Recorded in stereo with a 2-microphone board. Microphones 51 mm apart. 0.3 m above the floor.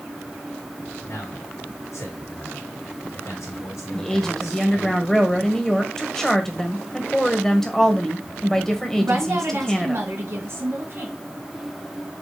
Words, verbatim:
Now, said the fancy voice. The agent of the Underground Railroad in New York took charge of them and forwarded them to Albany and by different agencies to Canada. Run down and ask your mother to give us some little cake.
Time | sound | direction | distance
1.1 | a man speaking | 70° left (ahead or behind) | 4.5 m
3.9 | a woman speaking | 10° left (ahead or behind) | 1.5 m
9.0 | a woman speaking | 45° right (ahead or behind) | 3 m